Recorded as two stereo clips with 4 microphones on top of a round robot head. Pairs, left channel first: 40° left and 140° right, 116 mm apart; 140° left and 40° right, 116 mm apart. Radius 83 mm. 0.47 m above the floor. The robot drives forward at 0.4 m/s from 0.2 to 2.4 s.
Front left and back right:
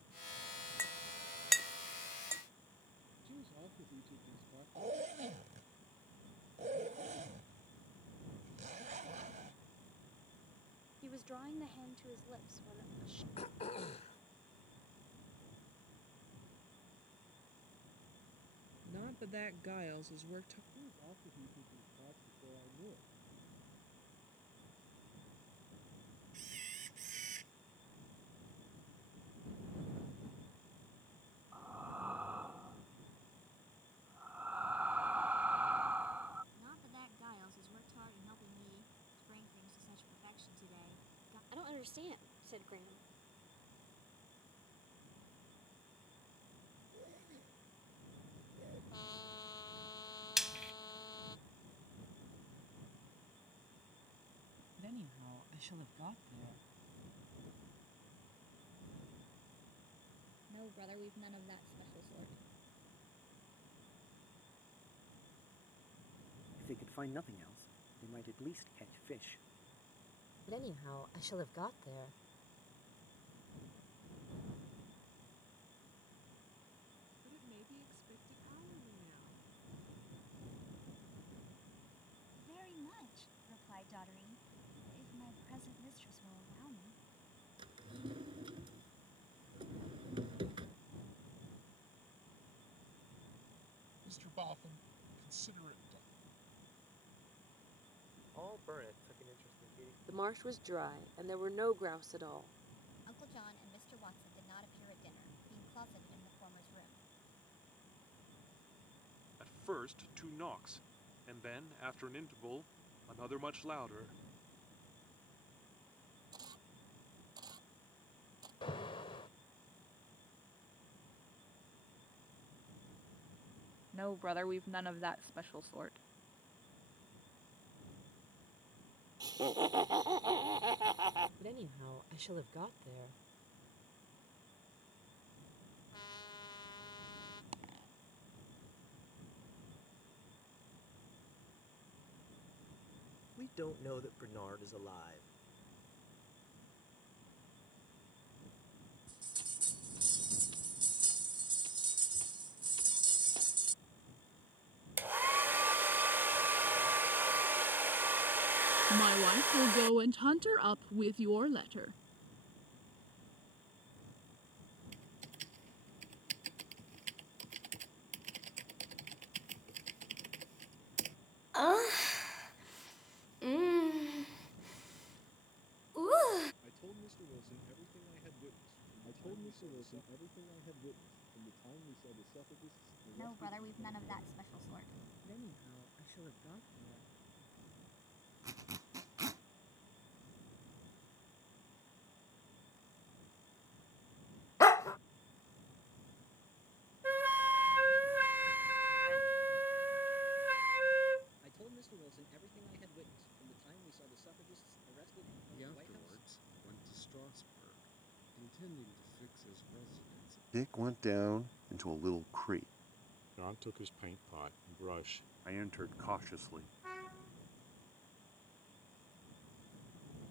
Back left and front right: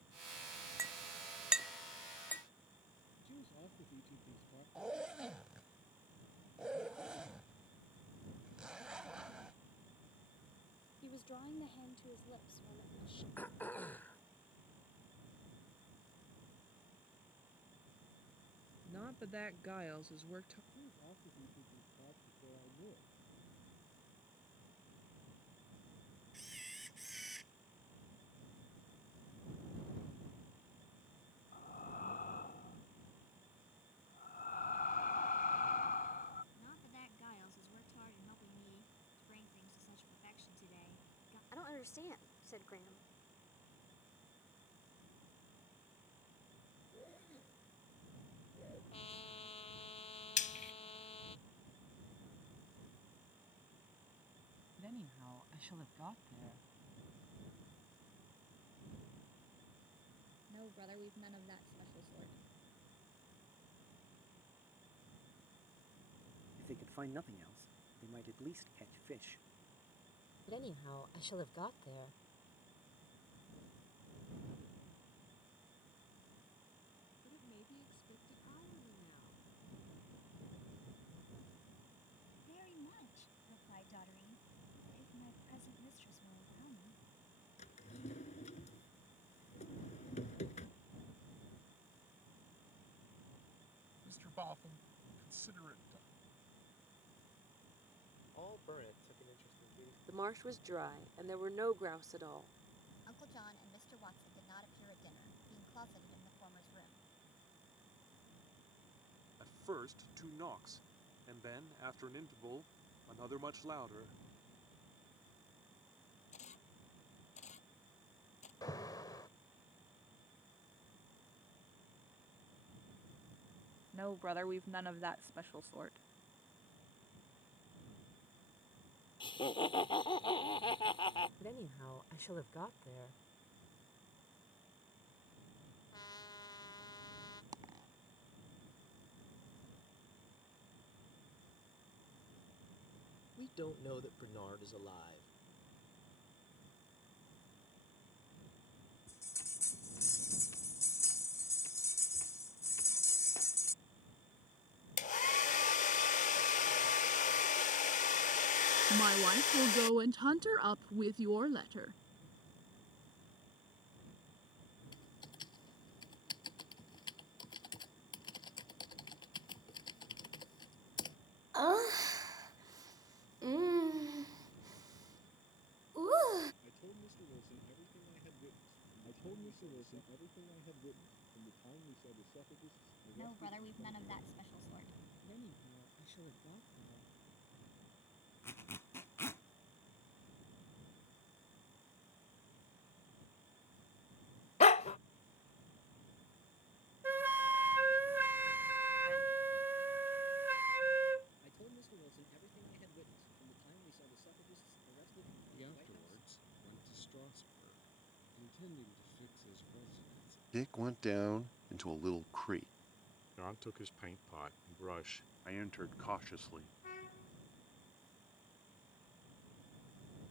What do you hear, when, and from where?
0.8 s a clink: 5° right; by 2.4 s 175° right
3.2 s a man speaking: 175° left
4.8 s a zipper: 125° right
11.0 s a woman speaking: 140° left
13.4 s throat clearing: 65° left
18.9 s a woman speaking: 120° right
20.7 s a man speaking: 175° left
26.3 s a camera shutter: 130° right
31.5 s breathing: 140° left
36.5 s a woman speaking: 170° left
41.5 s a woman speaking: 160° right
46.9 s a zipper: 145° right
48.9 s a trumpet: 100° left
50.4 s frying: 135° left
54.8 s a woman speaking: 120° right
60.5 s a woman speaking: 95° right
66.6 s a man speaking: straight ahead
70.5 s a woman speaking: 95° left
77.2 s a woman speaking: 175° right
82.4 s a woman speaking: 125° left
87.6 s a drawer: 170° left
94.0 s a man speaking: 115° right
98.3 s a man speaking: 150° left
100.1 s a woman speaking: 95° right
103.1 s a woman speaking: 85° left
109.4 s a man speaking: 65° right
116.3 s a camera shutter: 165° left
118.6 s an alarm: 85° left
123.9 s a woman speaking: 80° right
129.2 s laughter: 175° left
131.4 s a woman speaking: 155° right
135.9 s a trumpet: 90° left
137.5 s a dropped coin: 100° right
143.4 s a man speaking: 105° left
149.1 s a bell: 165° right
155.0 s a hair dryer: 145° left
158.9 s a woman speaking: 95° right
164.9 s typing on a keyboard: 165° right
171.5 s laughter: 50° right
176.6 s a man speaking: 125° left
179.0 s a man speaking: 95° left
183.2 s a woman speaking: 110° left
185.2 s a woman speaking: 115° left
188.4 s a zipper: 170° right
194.6 s a dog barking: 110° left
197.0 s a flute: 90° right
201.4 s a man speaking: 135° left
205.5 s a man speaking: 100° left
210.5 s a man speaking: 125° right
213.4 s a man speaking: 140° right
215.4 s a man speaking: 155° right
216.8 s a trumpet: 135° left